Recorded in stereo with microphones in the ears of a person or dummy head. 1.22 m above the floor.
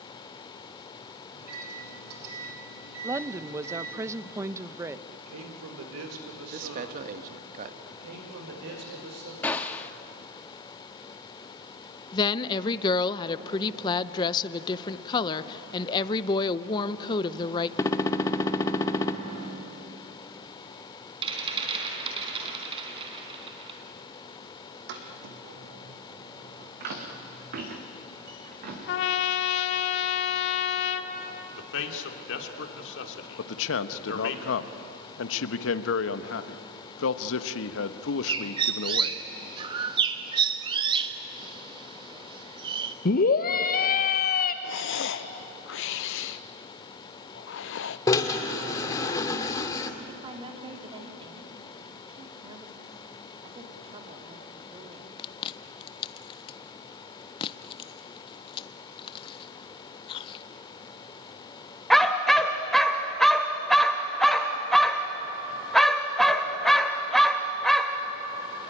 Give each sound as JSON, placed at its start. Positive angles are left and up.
{"t": 1.3, "sound": "a microwave", "side_deg": -85, "distance_m": 6.5}
{"t": 3.0, "sound": "a woman speaking", "side_deg": -15, "distance_m": 0.7}
{"t": 5.1, "sound": "a man speaking", "side_deg": -85, "distance_m": 3.5}
{"t": 6.5, "sound": "a man speaking", "side_deg": -45, "distance_m": 1.3}
{"t": 7.9, "sound": "a man speaking", "side_deg": -60, "distance_m": 5.0}
{"t": 9.4, "sound": "a gunshot", "side_deg": 10, "distance_m": 1.1}
{"t": 12.1, "sound": "a woman speaking", "side_deg": 20, "distance_m": 0.8}
{"t": 17.8, "sound": "a gunshot", "side_deg": 20, "distance_m": 1.3}
{"t": 21.2, "sound": "a rattle", "side_deg": -30, "distance_m": 4.0}
{"t": 24.9, "sound": "footsteps", "side_deg": -55, "distance_m": 2.0}
{"t": 28.9, "sound": "a trumpet", "side_deg": 65, "distance_m": 2.0}
{"t": 31.5, "sound": "a man speaking", "side_deg": 70, "distance_m": 2.5}
{"t": 33.4, "sound": "a man speaking", "side_deg": 75, "distance_m": 1.1}
{"t": 38.3, "sound": "a bird", "side_deg": -25, "distance_m": 1.4}
{"t": 43.0, "sound": "a scream", "side_deg": 45, "distance_m": 1.5}
{"t": 44.6, "sound": "breathing", "side_deg": 60, "distance_m": 0.7}
{"t": 48.1, "sound": "a drill", "side_deg": 15, "distance_m": 1.9}
{"t": 50.0, "sound": "a woman speaking", "side_deg": -25, "distance_m": 3.0}
{"t": 55.2, "sound": "chewing", "side_deg": 30, "distance_m": 0.8}
{"t": 61.9, "sound": "a dog barking", "side_deg": 5, "distance_m": 1.4}